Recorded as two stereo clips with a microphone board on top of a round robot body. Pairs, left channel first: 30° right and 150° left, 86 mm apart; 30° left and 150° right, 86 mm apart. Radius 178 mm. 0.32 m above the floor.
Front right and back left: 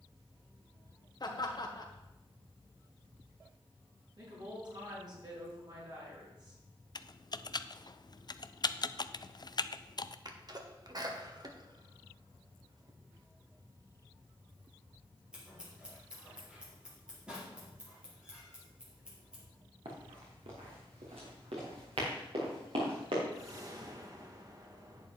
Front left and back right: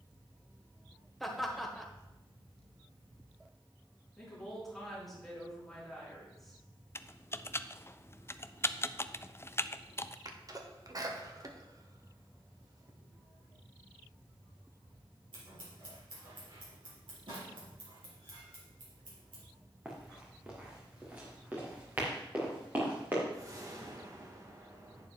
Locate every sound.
1.2 s laughter: 60° right, 1.8 m
4.2 s a woman speaking: 115° left, 5 m
7.0 s typing on a keyboard: 20° right, 0.6 m
10.2 s a sneeze: 175° left, 1.6 m
15.3 s scissors: 130° right, 4 m
19.9 s running footsteps: 130° left, 2.5 m; by 23.2 s 145° left, 4 m
23.3 s a whoosh: 175° left, 2 m